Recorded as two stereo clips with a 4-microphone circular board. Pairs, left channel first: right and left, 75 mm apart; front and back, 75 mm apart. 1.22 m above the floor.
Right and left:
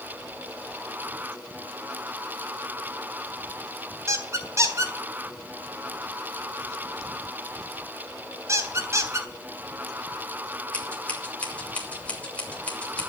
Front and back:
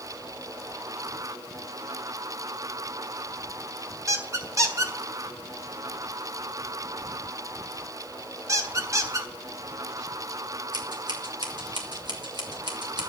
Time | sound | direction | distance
4.1 | a squeak | 135° left | 1.7 m
10.7 | scissors | 165° right | 2.5 m